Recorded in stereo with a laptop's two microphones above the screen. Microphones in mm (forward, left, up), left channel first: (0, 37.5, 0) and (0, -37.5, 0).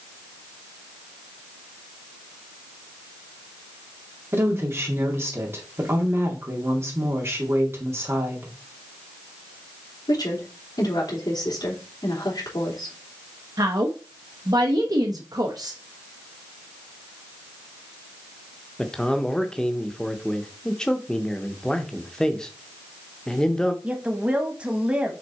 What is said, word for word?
I don't think she noticed it, but automatically once more she waved him aside. Richard, interrupted his sister in a hushed voice. How? By the Indians, of course. But Tom overcame me forthwith and choked me nearly black in the face. And in the... Yet the will to live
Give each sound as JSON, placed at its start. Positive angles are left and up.
{"t": 4.3, "sound": "a woman speaking", "side_deg": -35, "distance_m": 2.0}
{"t": 10.1, "sound": "a woman speaking", "side_deg": 60, "distance_m": 3.0}
{"t": 13.6, "sound": "a woman speaking", "side_deg": -55, "distance_m": 0.8}
{"t": 18.8, "sound": "a man speaking", "side_deg": 10, "distance_m": 0.8}
{"t": 23.8, "sound": "a woman speaking", "side_deg": -15, "distance_m": 1.1}